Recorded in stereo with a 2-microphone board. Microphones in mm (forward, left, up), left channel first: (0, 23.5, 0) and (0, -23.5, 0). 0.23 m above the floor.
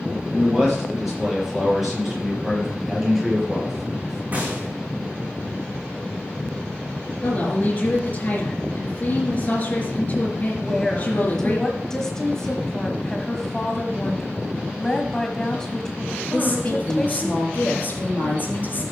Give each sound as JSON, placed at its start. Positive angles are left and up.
{"t": 0.3, "sound": "a man speaking", "side_deg": -10, "distance_m": 8.0}
{"t": 4.3, "sound": "a gunshot", "side_deg": -30, "distance_m": 5.0}
{"t": 7.2, "sound": "a woman speaking", "side_deg": 30, "distance_m": 3.5}
{"t": 10.6, "sound": "a woman speaking", "side_deg": 15, "distance_m": 1.5}
{"t": 16.3, "sound": "a woman speaking", "side_deg": 40, "distance_m": 4.5}